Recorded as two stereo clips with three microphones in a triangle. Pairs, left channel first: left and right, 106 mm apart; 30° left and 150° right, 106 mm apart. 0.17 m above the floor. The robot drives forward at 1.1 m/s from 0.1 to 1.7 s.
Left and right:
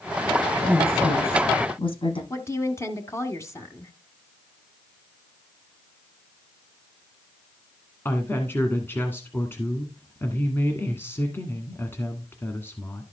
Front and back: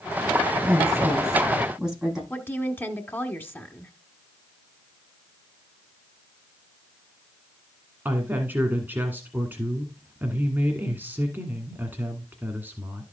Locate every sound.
0.7 s a woman speaking: 115° left, 8 m; by 2.2 s 120° left, 8.5 m
2.3 s a woman speaking: 75° left, 1.3 m
8.1 s a woman speaking: 145° left, 1.5 m